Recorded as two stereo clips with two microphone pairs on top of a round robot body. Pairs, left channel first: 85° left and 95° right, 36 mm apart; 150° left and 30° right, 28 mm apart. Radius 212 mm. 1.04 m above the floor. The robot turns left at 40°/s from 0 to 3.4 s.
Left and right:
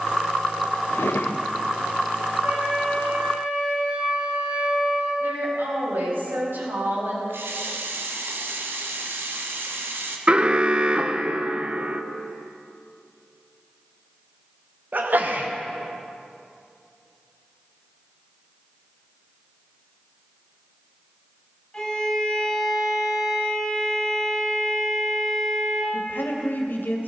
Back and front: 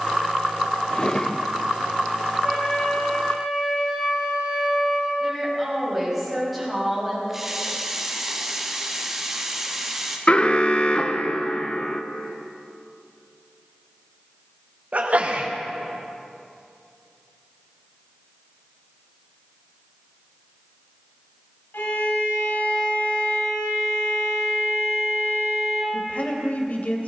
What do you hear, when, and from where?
0.9 s a drawer: 90° left, 0.5 m; by 1.5 s 70° left, 0.5 m
2.4 s a flute: 105° right, 5 m; by 5.1 s 145° right, 5 m
5.2 s a woman speaking: 115° right, 6.5 m
7.3 s a running tap: 105° right, 1.6 m
10.3 s an alarm: 155° right, 0.9 m
14.9 s a sneeze: 65° right, 2.5 m
21.7 s a violin: 155° left, 2 m
25.9 s a woman speaking: 110° left, 2 m